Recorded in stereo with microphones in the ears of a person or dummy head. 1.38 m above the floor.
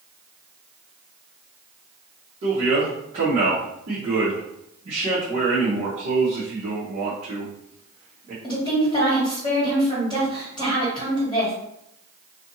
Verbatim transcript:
Sylvia, come now, be good. You shan't wear any more clothes if you don't want to. To think that I have spared him from death, to have it come to this.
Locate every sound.
2.4 s a man speaking: 35° right (ahead or behind), 0.8 m
8.4 s a woman speaking: 20° left (ahead or behind), 1.9 m